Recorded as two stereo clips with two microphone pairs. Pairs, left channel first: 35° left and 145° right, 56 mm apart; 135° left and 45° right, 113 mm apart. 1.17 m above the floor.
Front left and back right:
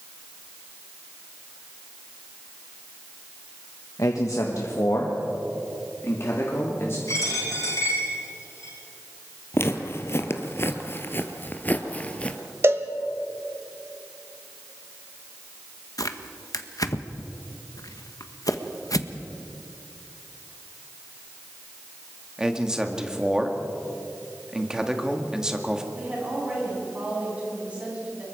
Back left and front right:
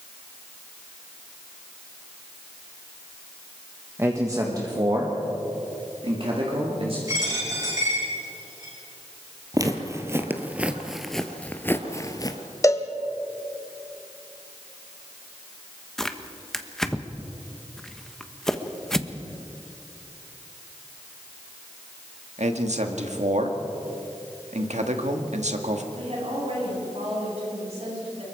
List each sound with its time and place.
4.0 s a man speaking: 25° left, 1.4 m; by 7.0 s 10° right, 3.5 m
7.1 s a dropped coin: 15° left, 9 m
9.5 s footsteps: 5° left, 1.8 m; by 12.4 s 100° left, 1.5 m
12.6 s a cowbell: 170° right, 1.3 m
16.0 s tearing paper: 50° left, 1.1 m
22.4 s a man speaking: 65° right, 1.8 m
25.9 s a woman speaking: 75° right, 10 m